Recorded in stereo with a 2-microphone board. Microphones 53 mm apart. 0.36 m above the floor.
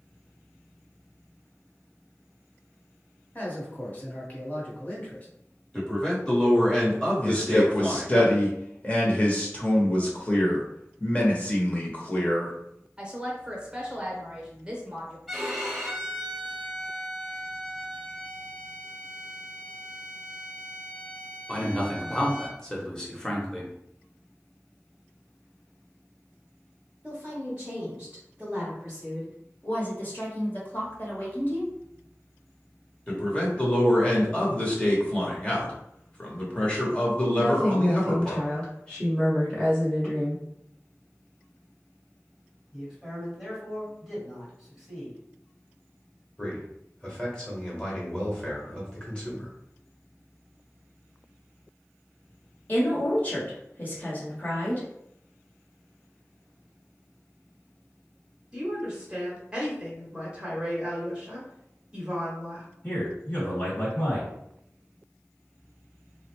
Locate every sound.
3.4 s a man speaking: 30° left (ahead or behind), 1.1 m
5.7 s a man speaking: 15° left (ahead or behind), 1.0 m
7.2 s a man speaking: 25° left (ahead or behind), 0.8 m
13.0 s a woman speaking: 20° right (ahead or behind), 0.8 m
15.3 s a violin: centre (ahead or behind), 0.8 m
21.5 s a man speaking: 10° left (ahead or behind), 0.9 m
27.0 s a woman speaking: 20° right (ahead or behind), 1.2 m
29.6 s a woman speaking: 35° left (ahead or behind), 1.1 m
33.1 s a man speaking: 20° left (ahead or behind), 0.9 m
37.4 s a woman speaking: 15° left (ahead or behind), 1.3 m
42.7 s a man speaking: centre (ahead or behind), 1.9 m
46.4 s a man speaking: 15° left (ahead or behind), 1.3 m
52.7 s a woman speaking: 30° left (ahead or behind), 1.3 m
58.5 s a woman speaking: 15° right (ahead or behind), 1.3 m
62.8 s a man speaking: 35° left (ahead or behind), 1.6 m